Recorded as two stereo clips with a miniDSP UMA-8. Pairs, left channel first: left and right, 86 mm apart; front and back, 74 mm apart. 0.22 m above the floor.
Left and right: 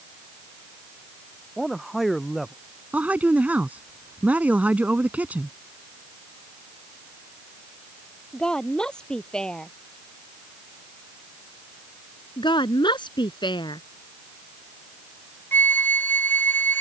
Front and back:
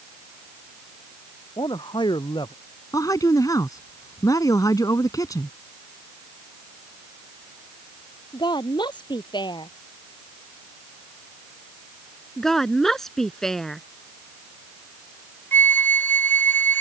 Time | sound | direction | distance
1.6 | a man speaking | straight ahead | ?
2.9 | a man speaking | 20° right | ?
8.3 | a woman speaking | 10° left | ?
12.4 | a woman speaking | 85° left | ?
15.5 | a flute | 40° left | ?